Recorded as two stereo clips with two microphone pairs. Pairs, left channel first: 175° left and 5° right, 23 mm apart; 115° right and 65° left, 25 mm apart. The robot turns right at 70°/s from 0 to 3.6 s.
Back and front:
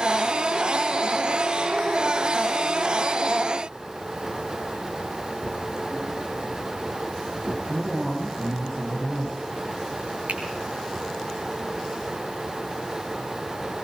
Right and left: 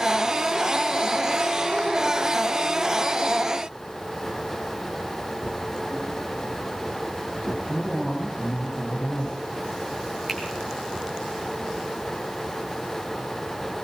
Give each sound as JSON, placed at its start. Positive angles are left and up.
{"t": 5.4, "sound": "writing", "azimuth_deg": -55, "distance_m": 5.5}
{"t": 7.7, "sound": "a woman speaking", "azimuth_deg": -45, "distance_m": 6.5}
{"t": 10.3, "sound": "a finger snap", "azimuth_deg": -25, "distance_m": 5.5}